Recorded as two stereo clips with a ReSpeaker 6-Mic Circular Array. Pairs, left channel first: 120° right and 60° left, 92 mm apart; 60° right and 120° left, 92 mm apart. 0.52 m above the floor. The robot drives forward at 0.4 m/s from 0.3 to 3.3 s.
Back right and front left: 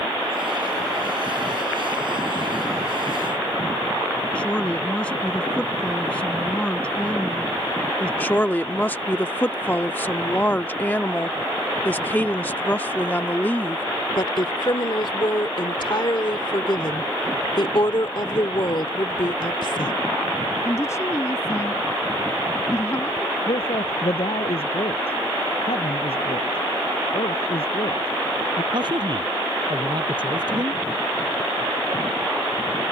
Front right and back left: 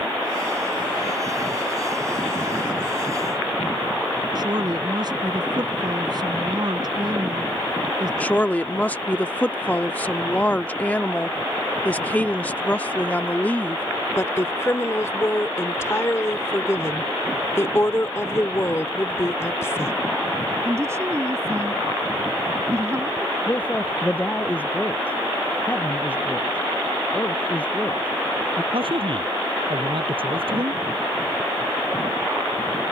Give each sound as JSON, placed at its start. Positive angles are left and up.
{"t": 4.3, "sound": "a woman speaking", "azimuth_deg": 165}
{"t": 8.2, "sound": "a woman speaking", "azimuth_deg": -95}
{"t": 14.2, "sound": "a woman speaking", "azimuth_deg": -115}
{"t": 20.6, "sound": "a woman speaking", "azimuth_deg": 180}
{"t": 23.5, "sound": "a man speaking", "azimuth_deg": -130}
{"t": 28.7, "sound": "a man speaking", "azimuth_deg": 95}